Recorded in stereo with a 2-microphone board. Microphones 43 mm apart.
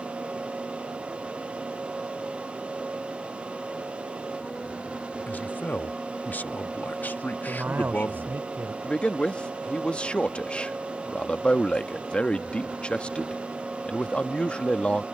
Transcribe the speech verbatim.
As he fell, he saw a black streak shoot above. To begin with, he was shortish, rather bow-legged, very deep-chested, and with unusually long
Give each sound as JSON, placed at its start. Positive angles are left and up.
{"t": 5.3, "sound": "a man speaking", "side_deg": 45}
{"t": 7.5, "sound": "a man speaking", "side_deg": -60}
{"t": 8.8, "sound": "a man speaking", "side_deg": 30}